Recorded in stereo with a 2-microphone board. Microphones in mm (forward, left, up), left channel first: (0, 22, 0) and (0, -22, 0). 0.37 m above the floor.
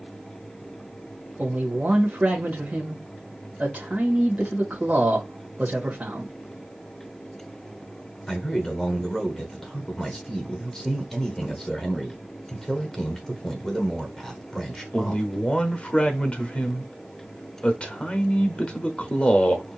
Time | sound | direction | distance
1.4 | a man speaking | 35° right (ahead or behind) | 1.3 m
8.3 | a man speaking | 10° left (ahead or behind) | 1.3 m
14.9 | a man speaking | 25° left (ahead or behind) | 0.8 m